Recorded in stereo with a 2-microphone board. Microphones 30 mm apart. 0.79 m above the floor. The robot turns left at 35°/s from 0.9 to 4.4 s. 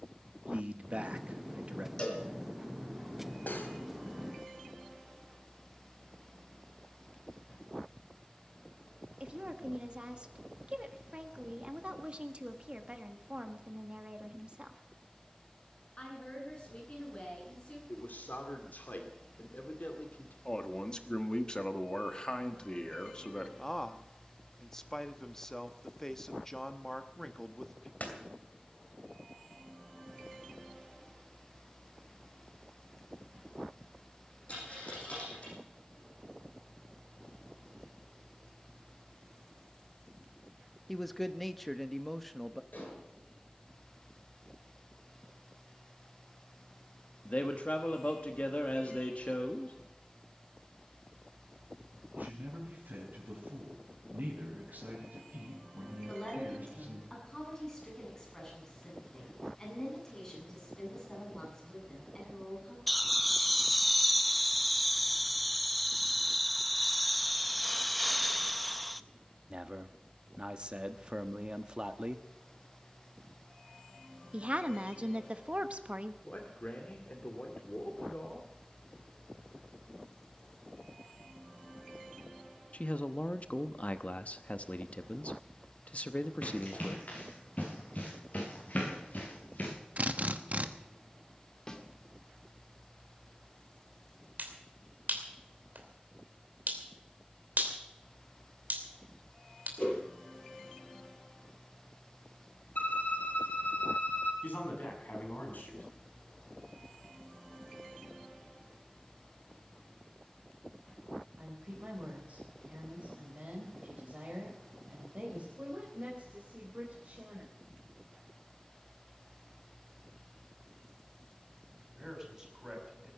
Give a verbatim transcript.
feedback directly. If your opinion is asked, give it frankly and without wishing to appear better informed than the narrator himself. I heard her sweeping away. It was soldered tight and evidently contained. All at once, Grim leaps out of the water high into the air so that... Ah, in spite of himself, the face of John Mark wrinkled with... He was good-natured and emotional, but... They would travel about together as they chose? He should never be fed to the full, neither excited to eat when he had... The letter contained a poverty-stricken expression of sympathy and an invitation to spend the summer months with them at her old home. Never, I said firmly and flatly. He had imagined that the Forbes party... What, Granny and the White Wolf and all? She has a large gold eyeglass, has Lady Tippins, to survey the proceedings with. He's on the deck having orange juice. I repeat my words. Cameras and men, if you desire it, and Vegas. We went next to see Bridget Shannon. Harris was correct.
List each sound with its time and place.
0.5 s a man speaking: 80° right, 1.1 m; by 1.9 s 115° right, 1.1 m
2.0 s a cowbell: 30° left (ahead or behind), 3.5 m; by 2.2 s 25° left (ahead or behind), 3.5 m
3.5 s cutlery clinking: 80° left, 2.5 m; by 3.7 s 90° left, 2.5 m
9.2 s a woman speaking: 35° right (ahead or behind), 1.5 m
16.0 s a woman speaking: 35° left (ahead or behind), 7.5 m
17.9 s a man speaking: 70° left (ahead or behind), 2 m
20.4 s a man speaking: 30° left (ahead or behind), 1.4 m
23.6 s a man speaking: 15° left (ahead or behind), 1.0 m
28.0 s a door slam: 55° left (ahead or behind), 3 m
34.5 s a dropped coin: 45° left (ahead or behind), 8.5 m
40.9 s a man speaking: 5° left (ahead or behind), 0.8 m
42.7 s dishes clattering: 80° left, 8 m
47.2 s a man speaking: 55° left (ahead or behind), 1.3 m
52.1 s a man speaking: 70° right (ahead or behind), 4.5 m
56.1 s a woman speaking: 20° left (ahead or behind), 8 m
62.9 s laughter: 5° left (ahead or behind), 0.7 m
69.5 s a man speaking: 30° right (ahead or behind), 1.0 m
74.3 s a woman speaking: 40° right (ahead or behind), 1.0 m
76.2 s a man speaking: 55° left (ahead or behind), 2 m
82.7 s a man speaking: 50° left (ahead or behind), 0.7 m
86.4 s running footsteps: 50° left (ahead or behind), 8 m; by 89.7 s 60° left (ahead or behind), 6 m
90.0 s a drill: 50° right (ahead or behind), 1.0 m
91.7 s a snare drum: 25° left (ahead or behind), 2.0 m
94.4 s a finger snap: 70° right (ahead or behind), 3 m
99.8 s a whoosh: 45° left (ahead or behind), 5 m
102.8 s a violin: 65° left (ahead or behind), 2.5 m
104.4 s a man speaking: 70° left (ahead or behind), 5.5 m
111.4 s a woman speaking: 45° right (ahead or behind), 4 m
115.6 s a woman speaking: 50° right (ahead or behind), 3.5 m
121.7 s a man speaking: 15° right (ahead or behind), 6 m